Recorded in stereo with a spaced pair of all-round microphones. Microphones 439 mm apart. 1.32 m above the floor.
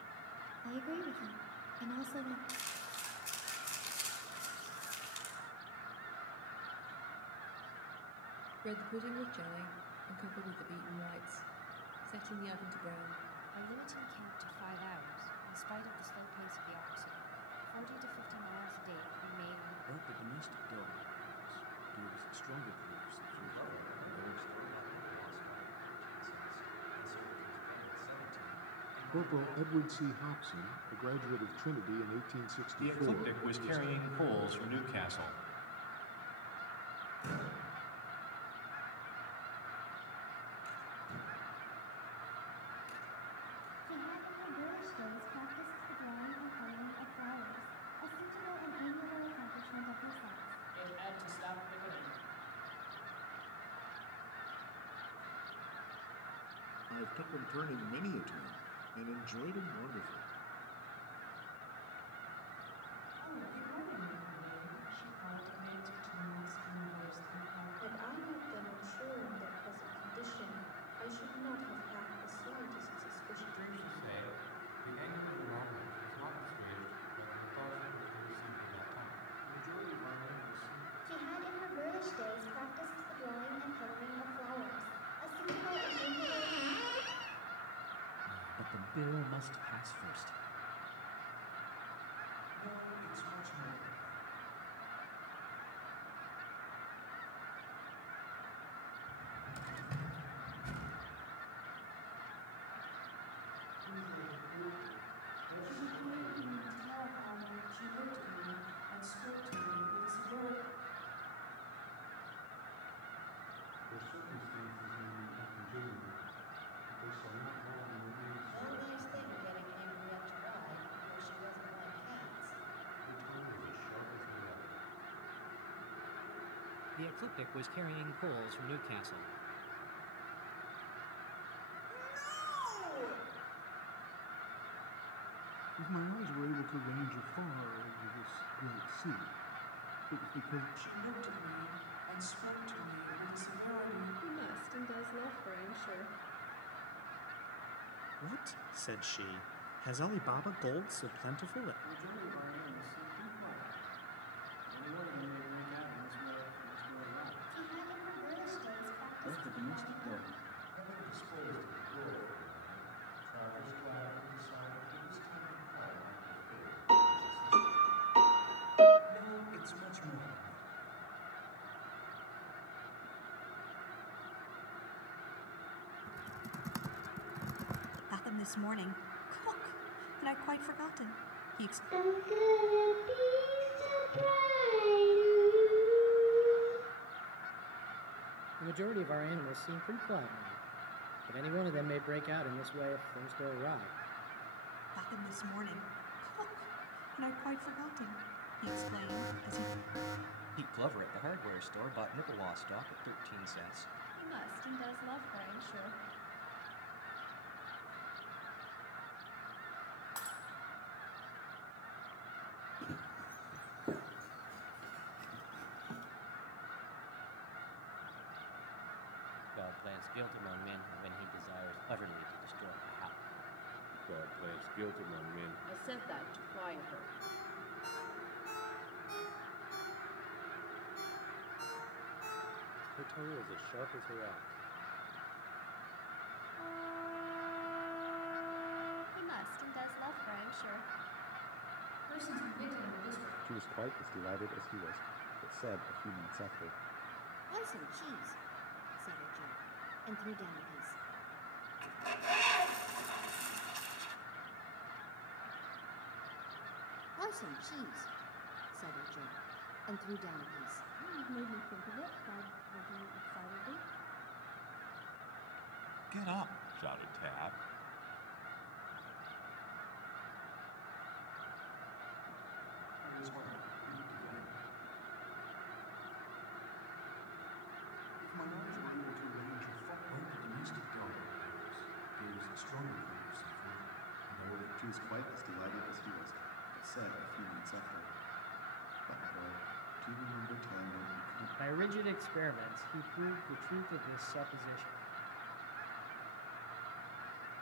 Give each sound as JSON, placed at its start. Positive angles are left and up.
{"t": 0.6, "sound": "a woman speaking", "side_deg": -15, "distance_m": 3.0}
{"t": 2.5, "sound": "crumpling", "side_deg": 45, "distance_m": 7.0}
{"t": 8.6, "sound": "a woman speaking", "side_deg": -20, "distance_m": 2.0}
{"t": 13.5, "sound": "a woman speaking", "side_deg": -65, "distance_m": 1.1}
{"t": 19.9, "sound": "a man speaking", "side_deg": -35, "distance_m": 1.1}
{"t": 23.3, "sound": "a man speaking", "side_deg": 60, "distance_m": 5.0}
{"t": 29.1, "sound": "a man speaking", "side_deg": -45, "distance_m": 0.7}
{"t": 32.8, "sound": "a man speaking", "side_deg": 85, "distance_m": 2.5}
{"t": 37.2, "sound": "a door slam", "side_deg": -35, "distance_m": 10.0}
{"t": 43.9, "sound": "a woman speaking", "side_deg": 65, "distance_m": 2.0}
{"t": 50.8, "sound": "a woman speaking", "side_deg": -80, "distance_m": 7.0}
{"t": 56.9, "sound": "a man speaking", "side_deg": 40, "distance_m": 1.3}
{"t": 63.2, "sound": "a woman speaking", "side_deg": 50, "distance_m": 6.5}
{"t": 67.8, "sound": "a woman speaking", "side_deg": 5, "distance_m": 6.0}
{"t": 73.5, "sound": "a man speaking", "side_deg": 65, "distance_m": 5.5}
{"t": 79.5, "sound": "a man speaking", "side_deg": -55, "distance_m": 4.5}
{"t": 81.0, "sound": "a woman speaking", "side_deg": 0, "distance_m": 5.0}
{"t": 85.5, "sound": "a squeak", "side_deg": 35, "distance_m": 1.8}
{"t": 88.3, "sound": "a man speaking", "side_deg": -65, "distance_m": 0.8}
{"t": 92.6, "sound": "a man speaking", "side_deg": -75, "distance_m": 7.0}
{"t": 99.1, "sound": "a cupboard door", "side_deg": -80, "distance_m": 6.0}
{"t": 103.9, "sound": "a man speaking", "side_deg": -50, "distance_m": 4.5}
{"t": 105.6, "sound": "a woman speaking", "side_deg": -75, "distance_m": 4.0}
{"t": 107.7, "sound": "a woman speaking", "side_deg": -80, "distance_m": 10.0}
{"t": 109.5, "sound": "a guitar", "side_deg": -50, "distance_m": 7.0}
{"t": 113.9, "sound": "a man speaking", "side_deg": -40, "distance_m": 4.5}
{"t": 118.5, "sound": "a woman speaking", "side_deg": 90, "distance_m": 6.5}
{"t": 123.1, "sound": "a man speaking", "side_deg": 75, "distance_m": 4.5}
{"t": 127.0, "sound": "a man speaking", "side_deg": -40, "distance_m": 0.6}
{"t": 131.9, "sound": "a shout", "side_deg": 5, "distance_m": 6.0}
{"t": 135.8, "sound": "a man speaking", "side_deg": 40, "distance_m": 0.9}
{"t": 140.8, "sound": "a woman speaking", "side_deg": -80, "distance_m": 4.0}
{"t": 144.2, "sound": "a woman speaking", "side_deg": 25, "distance_m": 3.0}
{"t": 148.2, "sound": "a man speaking", "side_deg": 30, "distance_m": 0.9}
{"t": 151.8, "sound": "a man speaking", "side_deg": -50, "distance_m": 3.0}
{"t": 157.5, "sound": "a woman speaking", "side_deg": 55, "distance_m": 6.0}
{"t": 159.2, "sound": "a man speaking", "side_deg": -15, "distance_m": 2.5}
{"t": 160.7, "sound": "a man speaking", "side_deg": -35, "distance_m": 7.0}
{"t": 166.9, "sound": "a piano", "side_deg": -15, "distance_m": 0.7}
{"t": 169.1, "sound": "a man speaking", "side_deg": 20, "distance_m": 3.5}
{"t": 176.1, "sound": "typing on a keyboard", "side_deg": -10, "distance_m": 0.5}
{"t": 178.1, "sound": "a woman speaking", "side_deg": 55, "distance_m": 0.9}
{"t": 181.9, "sound": "singing", "side_deg": -15, "distance_m": 1.1}
{"t": 188.6, "sound": "a man speaking", "side_deg": -25, "distance_m": 0.9}
{"t": 194.9, "sound": "a woman speaking", "side_deg": 55, "distance_m": 1.9}
{"t": 198.7, "sound": "an alarm", "side_deg": -10, "distance_m": 2.5}
{"t": 200.6, "sound": "a man speaking", "side_deg": -60, "distance_m": 1.1}
{"t": 204.2, "sound": "a woman speaking", "side_deg": -75, "distance_m": 2.5}
{"t": 210.2, "sound": "breaking glass", "side_deg": -75, "distance_m": 7.0}
{"t": 212.8, "sound": "running footsteps", "side_deg": 15, "distance_m": 1.5}
{"t": 219.6, "sound": "a man speaking", "side_deg": -70, "distance_m": 0.7}
{"t": 224.1, "sound": "a man speaking", "side_deg": -25, "distance_m": 0.9}
{"t": 225.7, "sound": "a woman speaking", "side_deg": -5, "distance_m": 3.0}
{"t": 227.2, "sound": "a ringtone", "side_deg": -35, "distance_m": 7.0}
{"t": 233.0, "sound": "a man speaking", "side_deg": -10, "distance_m": 1.0}
{"t": 236.6, "sound": "a trumpet", "side_deg": 5, "distance_m": 1.9}
{"t": 239.2, "sound": "a woman speaking", "side_deg": 60, "distance_m": 1.3}
{"t": 242.1, "sound": "a woman speaking", "side_deg": 25, "distance_m": 7.5}
{"t": 243.4, "sound": "a man speaking", "side_deg": -15, "distance_m": 0.8}
{"t": 247.5, "sound": "a woman speaking", "side_deg": -15, "distance_m": 1.8}
{"t": 251.8, "sound": "a bird", "side_deg": -65, "distance_m": 1.9}
{"t": 257.2, "sound": "a woman speaking", "side_deg": 10, "distance_m": 1.7}
{"t": 261.0, "sound": "a woman speaking", "side_deg": 10, "distance_m": 1.7}
{"t": 266.1, "sound": "a man speaking", "side_deg": -65, "distance_m": 1.0}
{"t": 273.0, "sound": "a man speaking", "side_deg": 80, "distance_m": 5.0}
{"t": 278.2, "sound": "a man speaking", "side_deg": 80, "distance_m": 2.5}
{"t": 280.1, "sound": "a man speaking", "side_deg": -65, "distance_m": 4.5}
{"t": 284.8, "sound": "a man speaking", "side_deg": 40, "distance_m": 3.0}
{"t": 291.6, "sound": "a man speaking", "side_deg": -60, "distance_m": 0.7}